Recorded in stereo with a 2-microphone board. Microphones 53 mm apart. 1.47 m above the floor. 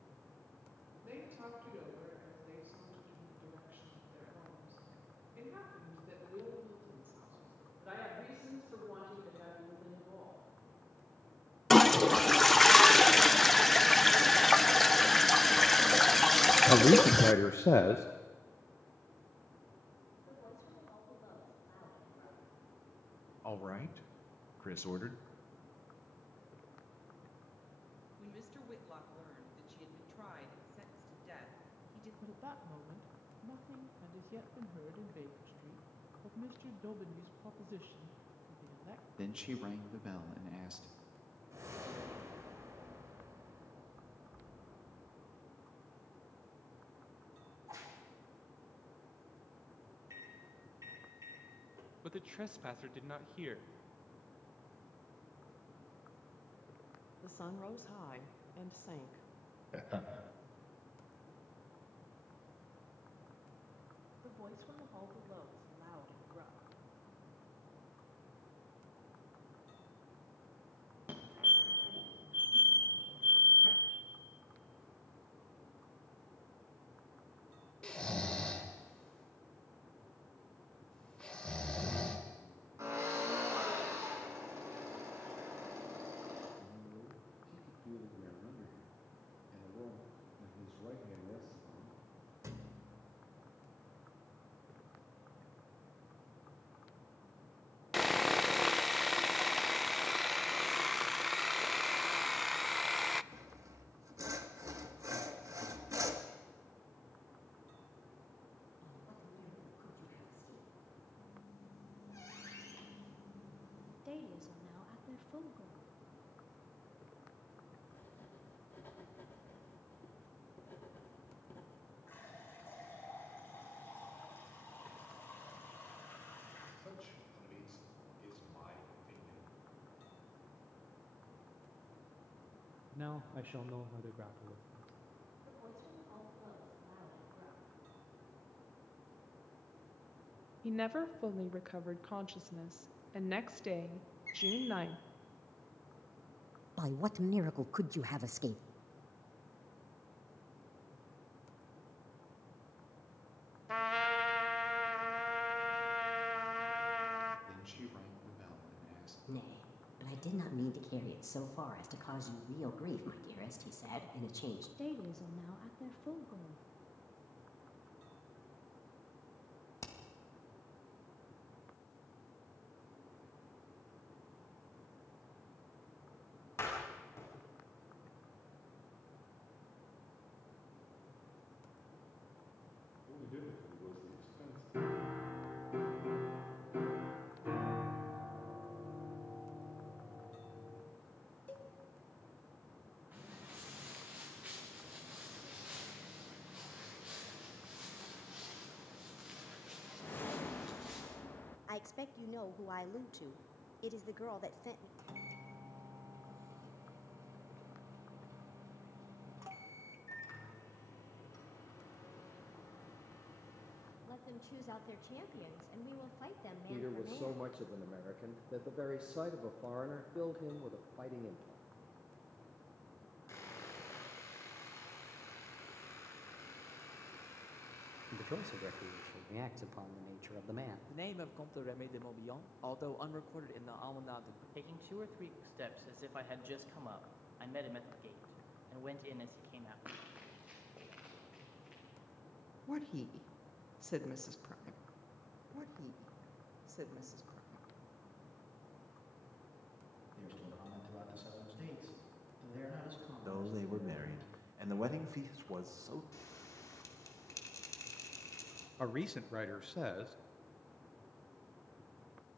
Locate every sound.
1.0 s a woman speaking: 40° right (ahead or behind), 5.5 m
7.8 s a woman speaking: 15° right (ahead or behind), 5.5 m
11.7 s a toilet flushing: centre (ahead or behind), 0.6 m
16.7 s a man speaking: 55° left (ahead or behind), 1.0 m
20.2 s a woman speaking: 75° left (ahead or behind), 8.5 m
23.4 s a man speaking: 50° left (ahead or behind), 1.2 m
28.2 s a woman speaking: 5° right (ahead or behind), 3 m
32.2 s a woman speaking: 40° right (ahead or behind), 1.4 m
39.2 s a man speaking: 20° right (ahead or behind), 1.7 m
41.5 s a whoosh: 65° right (ahead or behind), 3 m
47.5 s a crack: 80° right, 3 m
50.1 s a microwave: 65° right (ahead or behind), 3.5 m
52.0 s a man speaking: 20° right (ahead or behind), 1.1 m
57.2 s a woman speaking: 30° left (ahead or behind), 0.9 m
59.7 s laughter: 15° right (ahead or behind), 1.5 m
64.2 s a woman speaking: 65° right (ahead or behind), 2.5 m
71.1 s a fire alarm: 35° right (ahead or behind), 3 m
77.8 s snoring: 20° left (ahead or behind), 2.5 m
82.8 s a drill: 65° right (ahead or behind), 7 m
86.6 s a man speaking: centre (ahead or behind), 3 m
92.4 s a thud: 65° right (ahead or behind), 2 m
97.9 s sawing: centre (ahead or behind), 0.5 m
103.3 s sawing: 70° right (ahead or behind), 1.6 m
108.8 s a man speaking: 55° left (ahead or behind), 8.5 m
111.2 s a squeak: 75° left (ahead or behind), 4.5 m
114.0 s a woman speaking: 10° right (ahead or behind), 2.5 m
117.9 s writing: 35° left (ahead or behind), 2.5 m
122.1 s a running tap: 45° left (ahead or behind), 8 m
126.8 s a man speaking: 15° left (ahead or behind), 8.5 m
132.9 s a man speaking: 35° right (ahead or behind), 0.9 m
135.4 s a woman speaking: 75° right (ahead or behind), 9 m
140.6 s a woman speaking: 10° right (ahead or behind), 1.0 m
144.3 s a bird: 65° left (ahead or behind), 2.5 m
146.8 s a man speaking: 70° right (ahead or behind), 0.5 m
153.7 s a trumpet: 10° right (ahead or behind), 1.5 m
157.5 s a man speaking: 5° right (ahead or behind), 4 m
159.3 s a woman speaking: 80° left, 2 m
164.8 s a woman speaking: 5° left (ahead or behind), 1.1 m
169.8 s hammering: 75° left (ahead or behind), 1.9 m
176.6 s a door slam: 60° left (ahead or behind), 7 m
183.1 s a man speaking: 30° left (ahead or behind), 4.5 m
184.7 s a piano: 40° right (ahead or behind), 4.5 m
191.5 s a cowbell: 30° left (ahead or behind), 1.9 m
193.1 s footsteps: 35° right (ahead or behind), 5 m; by 201.0 s 15° right (ahead or behind), 10.5 m
200.0 s a whoosh: 35° left (ahead or behind), 0.8 m
201.7 s a woman speaking: 80° left, 0.7 m
205.0 s a microwave: 65° right (ahead or behind), 1.4 m
210.1 s a microwave: 90° left, 4 m
214.0 s a woman speaking: 75° left (ahead or behind), 1.7 m
216.7 s a man speaking: 25° right (ahead or behind), 1.2 m
223.3 s sawing: 55° left (ahead or behind), 3.5 m
228.1 s a man speaking: 65° right (ahead or behind), 1.3 m
230.9 s a man speaking: 60° left (ahead or behind), 0.8 m
234.6 s a man speaking: 45° right (ahead or behind), 1.6 m
239.8 s running footsteps: 30° right (ahead or behind), 5.5 m; by 241.8 s 10° right (ahead or behind), 6 m
242.7 s a woman speaking: 10° left (ahead or behind), 1.3 m
245.5 s a woman speaking: 85° right, 1.5 m
250.2 s a man speaking: 30° right (ahead or behind), 10 m
253.2 s a man speaking: 85° right, 1.6 m
256.1 s a bell: 75° left (ahead or behind), 2 m
258.8 s a man speaking: 10° right (ahead or behind), 1.0 m